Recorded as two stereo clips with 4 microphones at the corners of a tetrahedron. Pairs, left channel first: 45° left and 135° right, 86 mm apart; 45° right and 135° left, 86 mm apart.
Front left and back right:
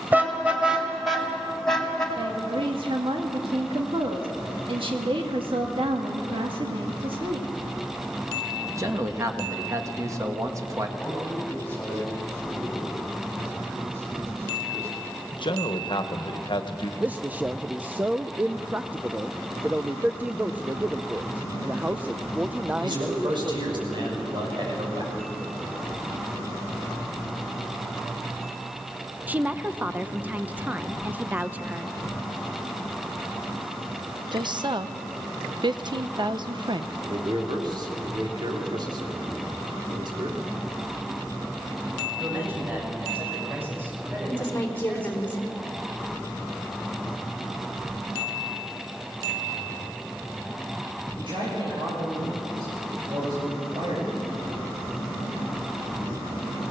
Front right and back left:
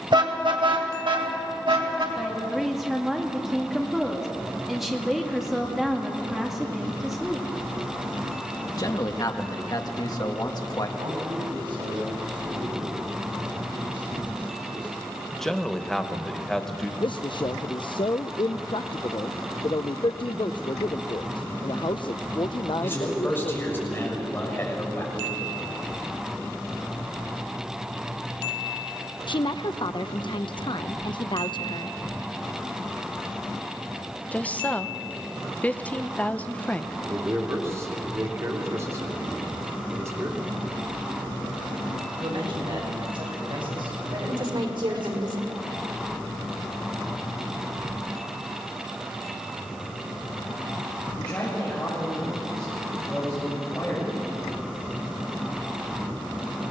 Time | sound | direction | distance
0.1 | a car horn | 155° left | 2.5 m
2.1 | a woman speaking | 140° right | 1.9 m
8.7 | a man speaking | 85° right | 1.9 m
11.0 | a man speaking | 120° left | 8 m
15.3 | a man speaking | 40° left | 1.5 m
17.0 | a man speaking | 65° right | 0.5 m
22.8 | a man speaking | 110° right | 6.5 m
29.3 | a woman speaking | 65° right | 0.9 m
34.3 | a woman speaking | 115° right | 0.9 m
37.0 | a man speaking | 165° right | 3 m
42.2 | a man speaking | 160° left | 6.5 m
44.2 | a woman speaking | 110° left | 3.5 m
51.2 | a man speaking | 125° right | 7 m